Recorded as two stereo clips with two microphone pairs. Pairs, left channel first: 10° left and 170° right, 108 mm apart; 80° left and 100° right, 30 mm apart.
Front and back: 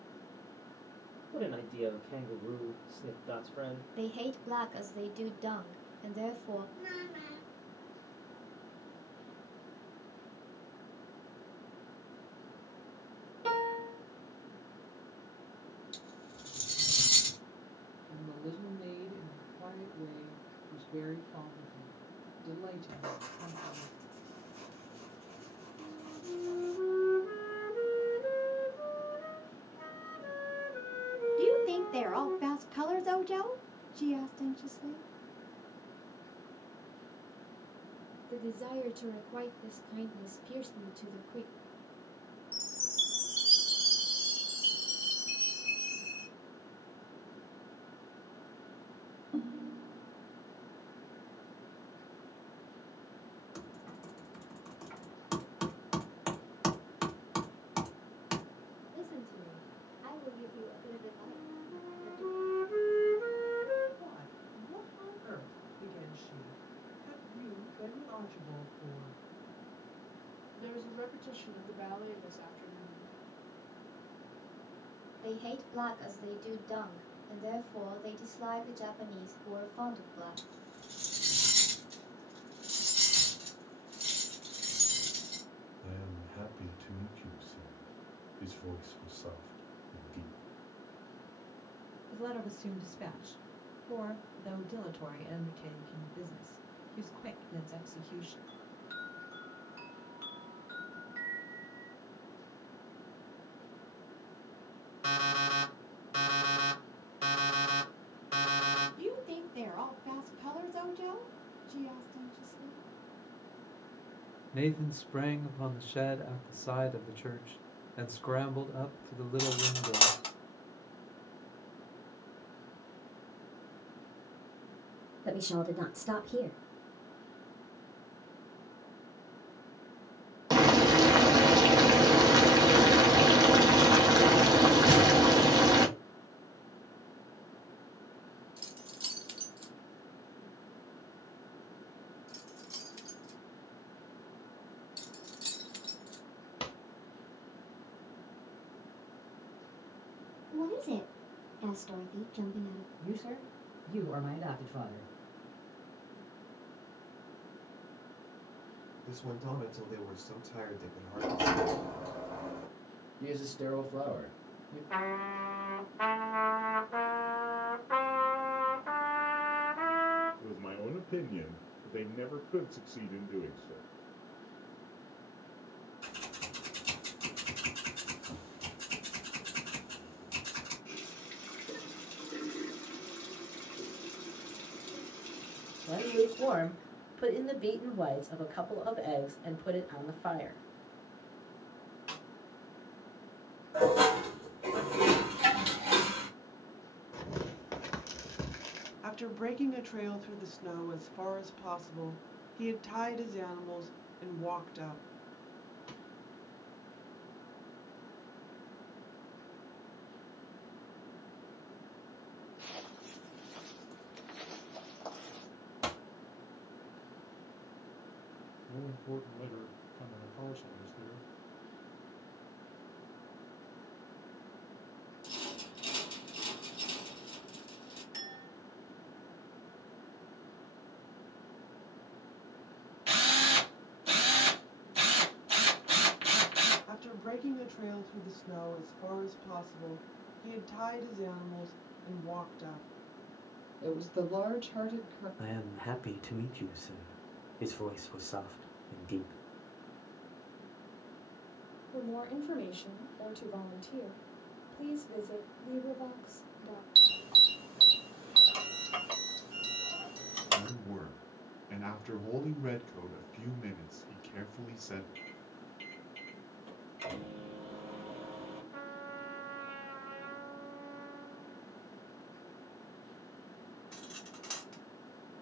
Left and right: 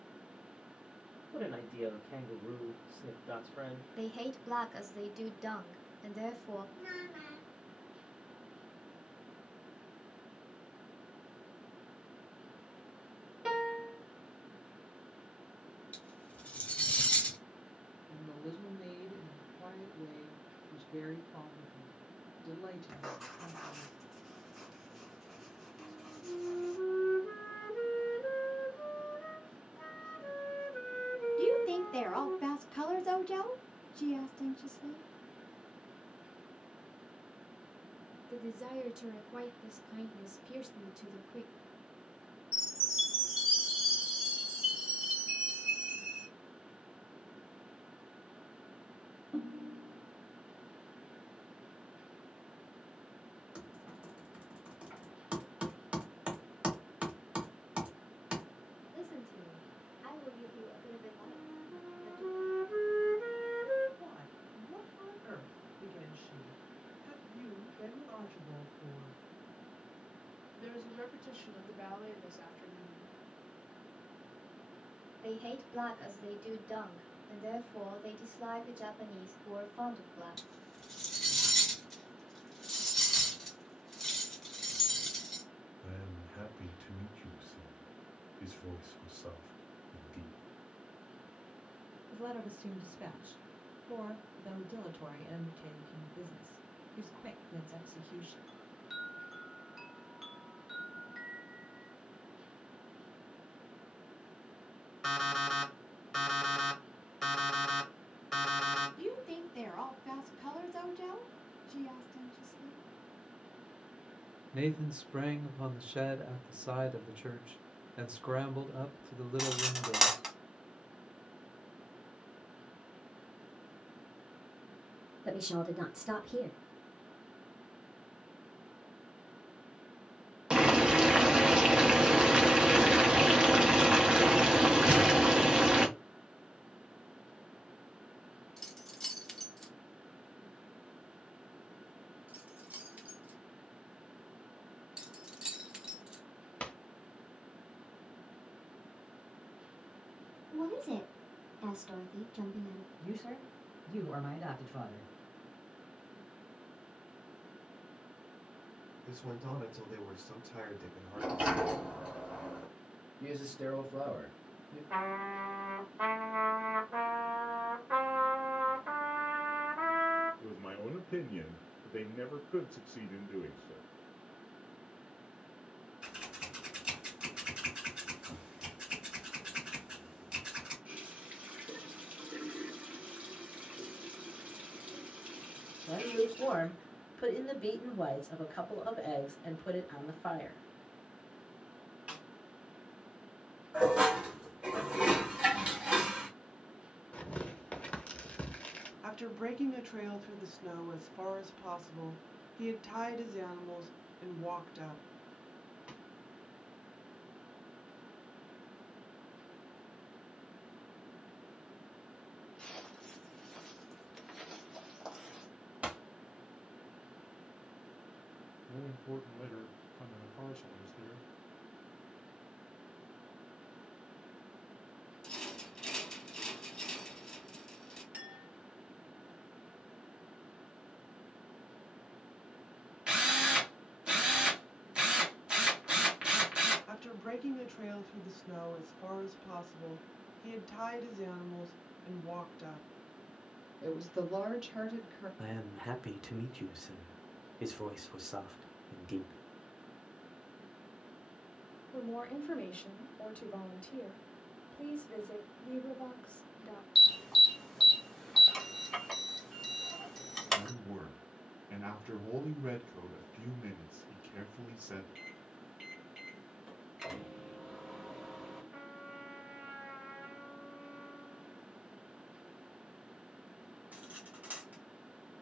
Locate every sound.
1.3 s a man speaking: 125° right, 0.9 m
4.0 s a woman speaking: straight behind, 0.6 m
6.8 s a child speaking: 135° right, 1.7 m
13.4 s a piano: 160° right, 1.1 m
15.9 s cutlery clinking: 50° left, 0.7 m
18.1 s a woman speaking: 150° left, 0.6 m
22.9 s writing: 175° left, 1.0 m
25.8 s a flute: 75° left, 0.6 m
31.4 s a woman speaking: 95° left, 0.5 m
38.3 s a woman speaking: 165° right, 0.8 m
42.5 s a chime: 110° right, 1.1 m
49.3 s a ringtone: 135° right, 0.7 m
53.5 s typing on a keyboard: 95° right, 1.1 m
58.9 s a woman speaking: 150° left, 0.9 m
61.2 s a flute: 115° right, 0.9 m
64.0 s a woman speaking: 125° right, 1.5 m
70.6 s a woman speaking: 150° right, 1.1 m
75.2 s a woman speaking: 125° right, 1.5 m
80.4 s cutlery clinking: 165° left, 1.0 m
85.8 s a man speaking: 155° right, 1.3 m
92.1 s a woman speaking: 100° right, 0.7 m
98.5 s a chime: 170° right, 0.7 m
105.0 s an alarm clock: 165° left, 1.2 m
109.0 s a woman speaking: 160° left, 1.4 m
114.5 s a man speaking: 70° right, 0.5 m
119.4 s cutlery clinking: 25° right, 0.6 m
125.2 s a woman speaking: 155° right, 0.6 m
130.5 s boiling: 140° right, 0.6 m
134.9 s a gunshot: 130° right, 1.5 m
138.6 s keys jangling: 155° left, 0.6 m
142.3 s keys jangling: 115° right, 0.7 m
145.0 s keys jangling: 40° right, 0.7 m
146.6 s a pop: 40° left, 0.6 m
150.5 s a woman speaking: 160° right, 1.3 m
153.0 s a man speaking: 165° left, 1.3 m
159.1 s a man speaking: 115° right, 1.3 m
161.2 s a sliding door: 125° right, 1.6 m
163.2 s a man speaking: 135° right, 0.7 m
164.9 s a trumpet: 90° right, 1.3 m
170.4 s a man speaking: 45° left, 0.6 m
176.0 s scissors: 150° right, 1.5 m
180.8 s a running tap: 65° right, 1.3 m
185.9 s a woman speaking: 115° left, 0.8 m
192.1 s a snare drum: 115° right, 1.4 m
193.7 s dishes clattering: 145° right, 1.3 m
197.1 s tearing paper: 65° left, 0.6 m
199.0 s a woman speaking: 90° right, 0.5 m
205.9 s a pop: 140° right, 1.6 m
212.6 s footsteps: 130° left, 1.2 m; by 215.5 s 60° right, 1.2 m
215.8 s a pop: 120° right, 1.5 m
218.7 s a man speaking: 20° left, 0.5 m
225.2 s a rattle: 20° left, 0.7 m
228.1 s a clink: 115° right, 1.2 m
233.1 s a drill: 155° right, 1.0 m
236.9 s a woman speaking: 25° left, 0.7 m
243.8 s a woman speaking: 175° right, 0.9 m
245.4 s a man speaking: 40° right, 0.6 m
251.9 s a woman speaking: 40° left, 0.6 m
256.9 s an alarm: 165° left, 1.1 m
260.5 s a man speaking: 85° right, 0.6 m
265.1 s a microwave: 170° right, 1.0 m
268.7 s a trumpet: 130° right, 1.4 m
273.9 s cutlery clinking: 80° right, 1.0 m